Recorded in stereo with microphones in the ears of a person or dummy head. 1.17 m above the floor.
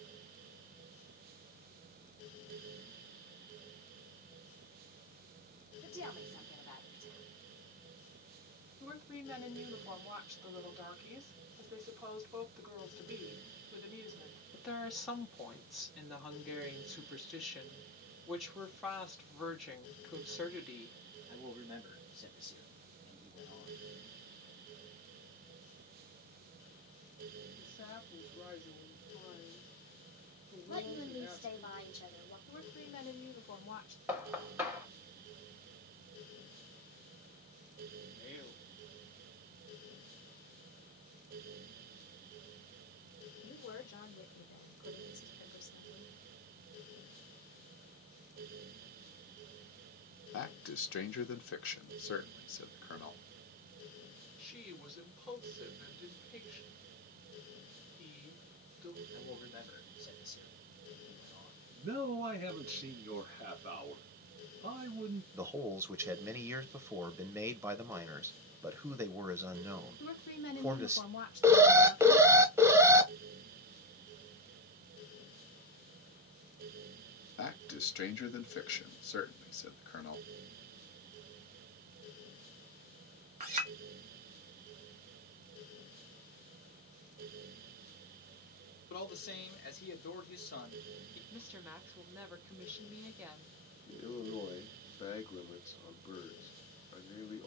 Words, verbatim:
But tell me something about your town. The workmen in uniform watched the little darkies, as they supposed both the girls to be, with amusement. But there are some points in the Hungarian superstition which were fast verging to absurdity. I will remember, said Basile, and he went on. The sap was rising in time. Let you and me stay by each other while the workmen in uniform watched. Ew. You were John Whitney then, put in Missus Pember snubbly. Fact is stranger than fiction, certainly, said the Colonel. She was impulsive and impatient. He don't... I will remember, said Basile, and he went on. No, I haven't seen your half hour. I wouldn't... The holes, which had many years before been made by the miners, but who they were is unknown. The workmen in uniform watched them. Fact is stranger than fiction, certainly, said the Colonel. But all the same, as he adored his son, he... Mister Max will never commission me again. In Illinois, bag limits on birds are nearly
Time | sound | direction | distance
5.8 | a woman speaking | 10° left (ahead or behind) | 1.8 m
8.8 | a woman speaking | 15° right (ahead or behind) | 2.5 m
14.5 | a woman speaking | centre (ahead or behind) | 1.0 m
21.3 | a man speaking | 20° right (ahead or behind) | 2 m
27.6 | a woman speaking | 20° left (ahead or behind) | 1.1 m
30.7 | a woman speaking | 35° left (ahead or behind) | 1.3 m
32.5 | a woman speaking | 55° left (ahead or behind) | 1.3 m
34.1 | knocking | 10° right (ahead or behind) | 1.1 m
38.2 | a man speaking | centre (ahead or behind) | 0.9 m
43.4 | a woman speaking | 55° left (ahead or behind) | 1.3 m
50.3 | a man speaking | 55° left (ahead or behind) | 0.7 m
54.4 | a woman speaking | 5° right (ahead or behind) | 2.5 m
59.1 | a man speaking | 40° left (ahead or behind) | 1.4 m
61.7 | a man speaking | 50° right (ahead or behind) | 1.2 m
65.3 | a man speaking | 10° right (ahead or behind) | 0.6 m
70.0 | a woman speaking | 50° left (ahead or behind) | 0.9 m
71.4 | an alarm | 15° right (ahead or behind) | 0.6 m
77.4 | a man speaking | 55° left (ahead or behind) | 1.1 m
83.4 | a clink | 45° right (ahead or behind) | 0.6 m
88.9 | a man speaking | 40° left (ahead or behind) | 0.9 m
91.3 | a woman speaking | 5° right (ahead or behind) | 0.8 m
93.9 | a man speaking | 25° left (ahead or behind) | 1.1 m